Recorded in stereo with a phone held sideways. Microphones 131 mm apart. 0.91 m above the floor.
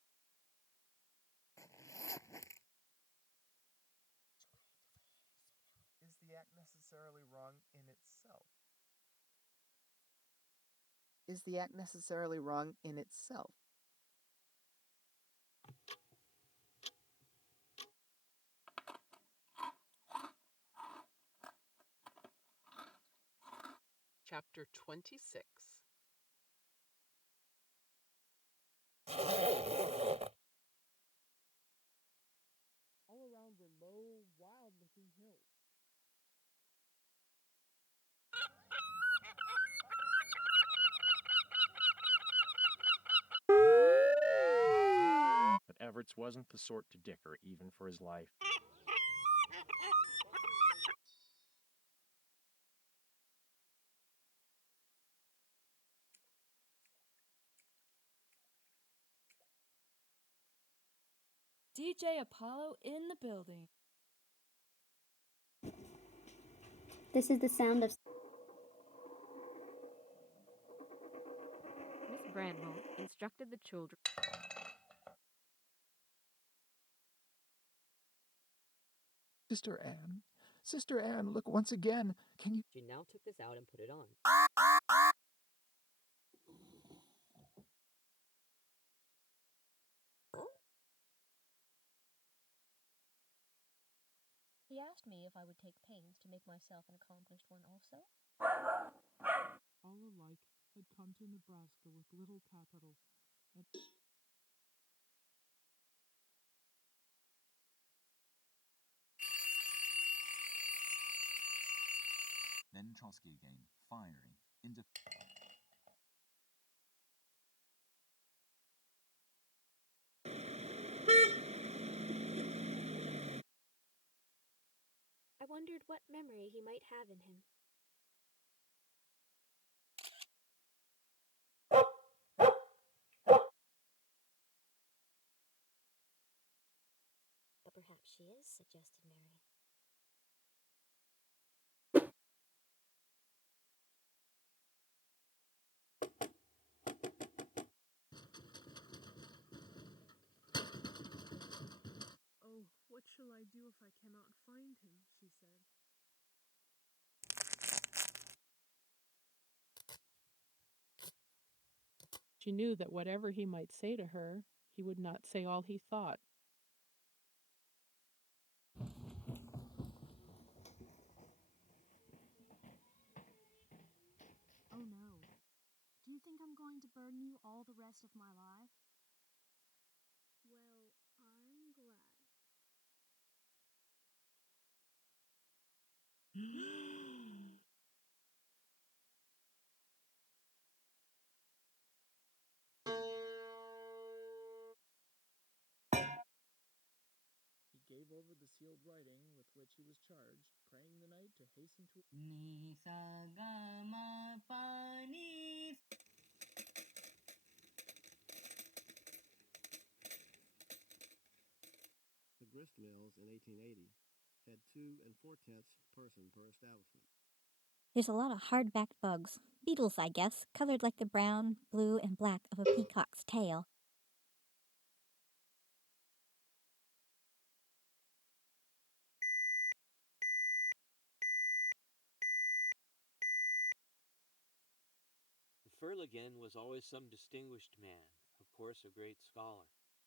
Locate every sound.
1.6 s a zipper: 25° left (ahead or behind)
4.4 s whispering: 35° left (ahead or behind)
6.0 s a man speaking: 20° right (ahead or behind)
11.3 s a man speaking: 35° right (ahead or behind)
15.6 s ticking: 55° left (ahead or behind)
18.7 s chewing: 5° left (ahead or behind)
24.3 s a woman speaking: 5° left (ahead or behind)
29.1 s a zipper: 55° right (ahead or behind)
33.1 s a woman speaking: 30° left (ahead or behind)
38.3 s a bird: 15° right (ahead or behind)
43.5 s a siren: 20° right (ahead or behind); by 45.6 s 5° left (ahead or behind)
45.7 s a man speaking: 10° left (ahead or behind)
48.4 s a bird: 60° right (ahead or behind)
51.0 s a bell: 35° right (ahead or behind)
56.1 s a splash: 15° right (ahead or behind)
61.8 s a woman speaking: 50° right (ahead or behind)
65.6 s typing on a keyboard: 60° left (ahead or behind)
68.1 s a dropped coin: 55° left (ahead or behind)
72.1 s a woman speaking: 10° right (ahead or behind)
74.0 s dishes clattering: 5° left (ahead or behind)
79.5 s a man speaking: 35° left (ahead or behind)
82.7 s a man speaking: 70° left (ahead or behind)
84.2 s an alarm: 25° right (ahead or behind)
86.3 s a drawer: 35° right (ahead or behind)
90.3 s a clink: 50° left (ahead or behind)
94.7 s a woman speaking: 45° right (ahead or behind)
98.4 s a shout: 15° right (ahead or behind)
99.8 s a woman speaking: 45° right (ahead or behind)
103.7 s a cowbell: 40° left (ahead or behind)
109.2 s a phone ringing: 85° left
112.7 s a man speaking: 25° left (ahead or behind)
115.0 s dishes clattering: 85° right
120.2 s a car horn: 55° right (ahead or behind)
125.4 s a woman speaking: 80° right
130.0 s a camera shutter: 45° right (ahead or behind)
131.7 s a dog barking: 65° right (ahead or behind)
137.7 s a woman speaking: 55° left (ahead or behind)
141.9 s a whoosh: 15° right (ahead or behind)
146.0 s knocking: 75° left (ahead or behind)
148.1 s a rattle: 35° left (ahead or behind)
152.4 s a woman speaking: 20° left (ahead or behind)
157.2 s crumpling: 20° right (ahead or behind)
159.8 s tearing paper: 35° left (ahead or behind)
162.4 s a woman speaking: 60° right (ahead or behind)
168.8 s running footsteps: 10° right (ahead or behind); by 175.4 s 75° left (ahead or behind)
174.7 s a woman speaking: 30° right (ahead or behind)
180.4 s a woman speaking: 25° right (ahead or behind)
186.3 s a gasp: 70° left (ahead or behind)
192.9 s a piano: 30° right (ahead or behind)
195.9 s a thud: 65° right (ahead or behind)
197.7 s a man speaking: 40° right (ahead or behind)
202.1 s singing: 60° right (ahead or behind)
205.9 s a dropped coin: 70° right (ahead or behind)
212.4 s a man speaking: 90° right
217.9 s a woman speaking: 45° right (ahead or behind)
222.7 s a cowbell: 70° right (ahead or behind)
229.2 s an alarm: 75° right (ahead or behind)
235.7 s a man speaking: 55° left (ahead or behind)